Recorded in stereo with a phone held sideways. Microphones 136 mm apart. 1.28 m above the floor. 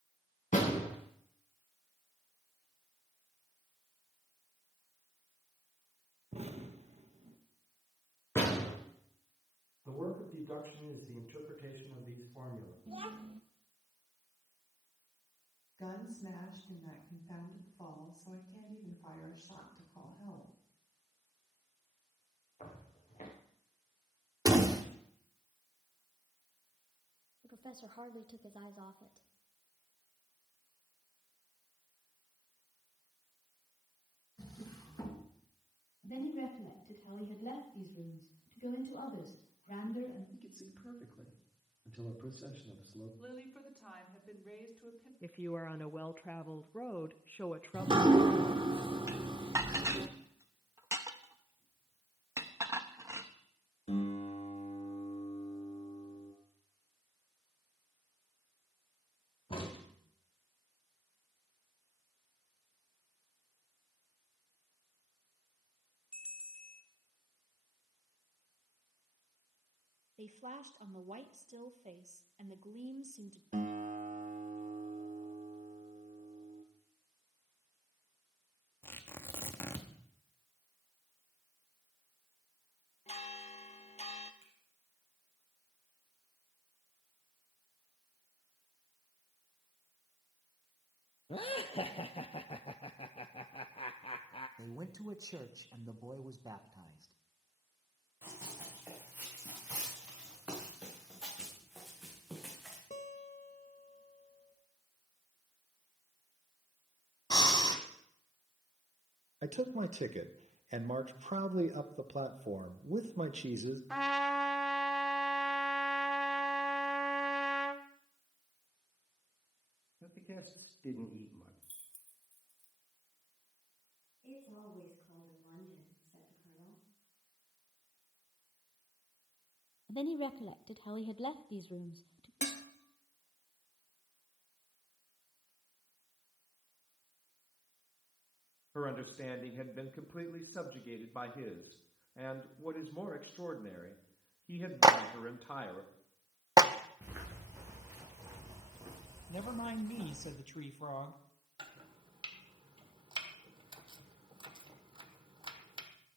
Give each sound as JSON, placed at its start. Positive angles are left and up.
{"t": 0.5, "sound": "a door slam", "side_deg": 90, "distance_m": 8.5}
{"t": 6.3, "sound": "an explosion", "side_deg": -60, "distance_m": 1.2}
{"t": 8.3, "sound": "a door slam", "side_deg": 20, "distance_m": 10.0}
{"t": 9.8, "sound": "a man speaking", "side_deg": -15, "distance_m": 8.5}
{"t": 12.9, "sound": "a child speaking", "side_deg": -50, "distance_m": 0.7}
{"t": 15.8, "sound": "a woman speaking", "side_deg": 30, "distance_m": 8.5}
{"t": 22.6, "sound": "footsteps", "side_deg": 70, "distance_m": 6.0}
{"t": 24.4, "sound": "a door slam", "side_deg": -30, "distance_m": 1.8}
{"t": 27.4, "sound": "a woman speaking", "side_deg": -35, "distance_m": 1.7}
{"t": 34.4, "sound": "a drawer", "side_deg": 30, "distance_m": 4.5}
{"t": 36.0, "sound": "a woman speaking", "side_deg": 85, "distance_m": 7.0}
{"t": 40.3, "sound": "a man speaking", "side_deg": 10, "distance_m": 3.0}
{"t": 43.2, "sound": "a woman speaking", "side_deg": 10, "distance_m": 3.0}
{"t": 45.2, "sound": "a woman speaking", "side_deg": 10, "distance_m": 0.6}
{"t": 47.7, "sound": "dripping", "side_deg": -40, "distance_m": 1.5}
{"t": 49.1, "sound": "dishes clattering", "side_deg": -25, "distance_m": 1.0}
{"t": 53.9, "sound": "a guitar", "side_deg": 55, "distance_m": 3.5}
{"t": 59.5, "sound": "a crack", "side_deg": 50, "distance_m": 3.5}
{"t": 66.1, "sound": "a bell", "side_deg": 10, "distance_m": 0.8}
{"t": 70.2, "sound": "a woman speaking", "side_deg": -65, "distance_m": 1.2}
{"t": 73.5, "sound": "a guitar", "side_deg": -75, "distance_m": 1.3}
{"t": 78.8, "sound": "tearing paper", "side_deg": 20, "distance_m": 1.3}
{"t": 83.1, "sound": "a bell", "side_deg": 55, "distance_m": 1.0}
{"t": 84.4, "sound": "a finger snap", "side_deg": 55, "distance_m": 6.0}
{"t": 91.3, "sound": "laughter", "side_deg": 50, "distance_m": 0.7}
{"t": 94.6, "sound": "a man speaking", "side_deg": -30, "distance_m": 1.1}
{"t": 98.2, "sound": "running footsteps", "side_deg": -20, "distance_m": 7.0}
{"t": 102.9, "sound": "a guitar", "side_deg": 65, "distance_m": 1.6}
{"t": 107.3, "sound": "breathing", "side_deg": 35, "distance_m": 1.6}
{"t": 109.4, "sound": "a man speaking", "side_deg": -65, "distance_m": 1.1}
{"t": 113.9, "sound": "a trumpet", "side_deg": 0, "distance_m": 1.3}
{"t": 120.0, "sound": "a man speaking", "side_deg": 15, "distance_m": 2.5}
{"t": 121.6, "sound": "keys jangling", "side_deg": 55, "distance_m": 2.5}
{"t": 124.2, "sound": "a woman speaking", "side_deg": 90, "distance_m": 9.0}
{"t": 129.9, "sound": "a woman speaking", "side_deg": 45, "distance_m": 0.6}
{"t": 132.4, "sound": "dishes clattering", "side_deg": 70, "distance_m": 1.4}
{"t": 138.8, "sound": "a man speaking", "side_deg": 15, "distance_m": 1.4}
{"t": 144.8, "sound": "a clap", "side_deg": -30, "distance_m": 0.8}
{"t": 147.0, "sound": "footsteps", "side_deg": -15, "distance_m": 6.5}
{"t": 149.3, "sound": "a woman speaking", "side_deg": 65, "distance_m": 1.2}
{"t": 151.6, "sound": "chopping", "side_deg": -40, "distance_m": 1.7}